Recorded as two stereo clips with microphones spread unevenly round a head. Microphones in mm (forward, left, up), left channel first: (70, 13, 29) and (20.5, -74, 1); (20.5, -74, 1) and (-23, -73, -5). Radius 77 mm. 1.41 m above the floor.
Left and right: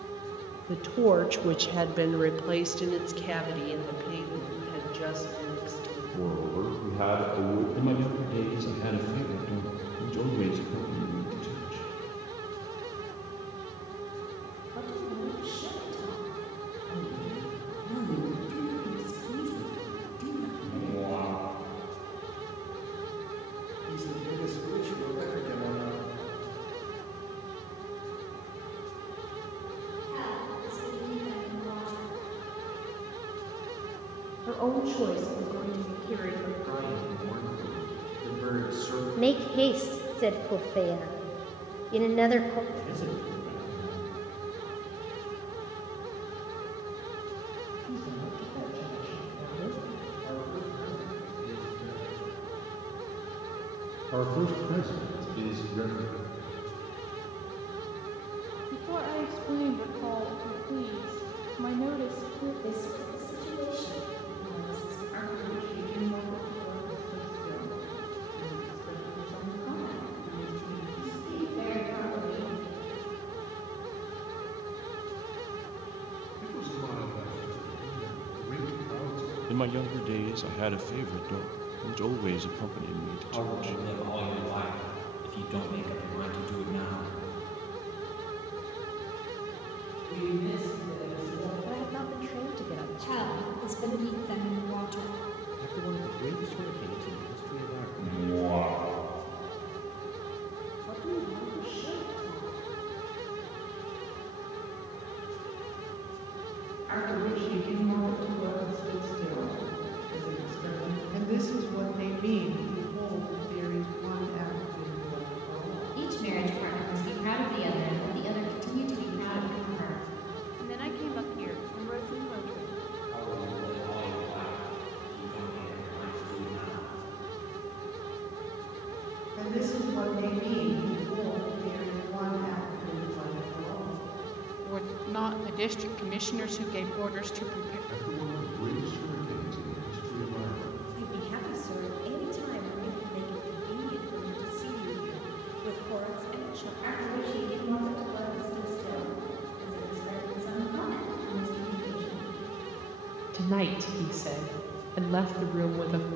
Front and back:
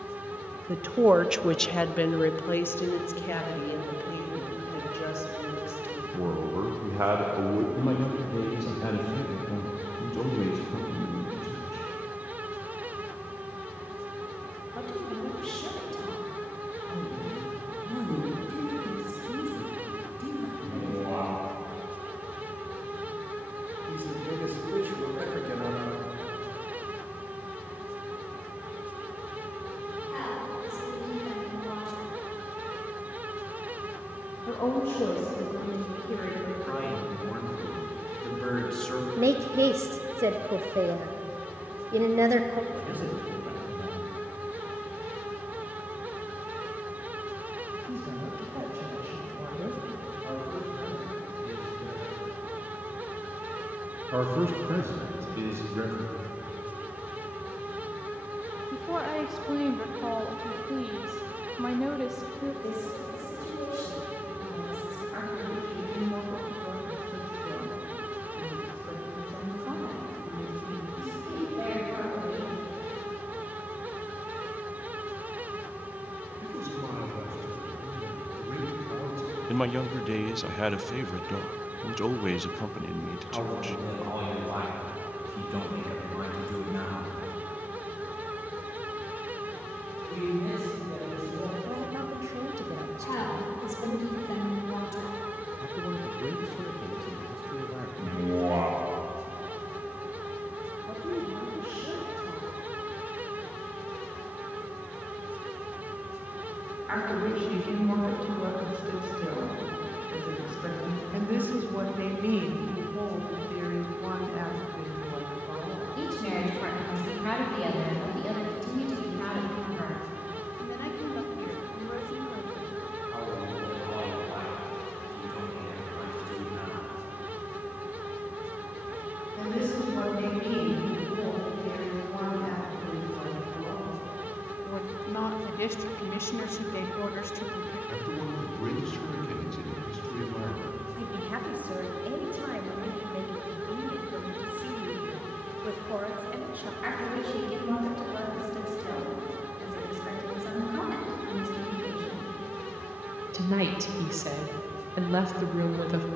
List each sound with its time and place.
0.7 s a woman speaking: 145° right, 0.6 m; by 6.0 s 15° right, 3 m
6.1 s a man speaking: 170° right, 0.9 m
7.8 s a man speaking: 65° left, 0.9 m
14.8 s a woman speaking: 70° right, 2.0 m
16.9 s a woman speaking: 110° left, 2 m
20.6 s a man speaking: 175° right, 4.5 m
23.9 s a man speaking: 140° right, 2.5 m
30.0 s a woman speaking: 95° right, 5.5 m
34.5 s a woman speaking: 30° right, 1.7 m
36.6 s a man speaking: 75° right, 2.5 m
39.2 s a woman speaking: 145° left, 0.5 m
42.7 s a man speaking: 135° right, 2 m
47.8 s a woman speaking: 150° right, 1.3 m
50.2 s a man speaking: 115° left, 4.5 m
54.1 s a man speaking: 170° right, 1.2 m
58.7 s a woman speaking: 105° right, 0.7 m
62.6 s a woman speaking: 5° left, 2 m
65.1 s a woman speaking: 110° left, 2.5 m
71.0 s a woman speaking: 155° left, 6 m
76.4 s a man speaking: 145° left, 1.6 m
79.5 s a man speaking: 90° right, 0.5 m
83.3 s a man speaking: 115° left, 2 m
90.0 s a man speaking: 150° left, 4.5 m
91.7 s a woman speaking: 150° left, 0.8 m
93.0 s a woman speaking: 30° left, 1.2 m
95.6 s a man speaking: 90° left, 0.8 m
98.0 s a man speaking: 175° right, 2.0 m
100.9 s a woman speaking: 140° left, 1.1 m
106.9 s a woman speaking: 120° right, 4 m
111.1 s a woman speaking: 135° right, 1.7 m
116.0 s a woman speaking: 80° left, 2 m
120.6 s a woman speaking: 20° right, 1.4 m
123.1 s a man speaking: 170° left, 6.5 m
129.4 s a woman speaking: 60° right, 5.5 m
134.6 s a woman speaking: 30° right, 0.9 m
137.9 s a man speaking: 75° right, 2.5 m
141.0 s a woman speaking: 130° right, 1.8 m
146.8 s a woman speaking: 100° right, 4.5 m
153.3 s a woman speaking: 160° left, 0.8 m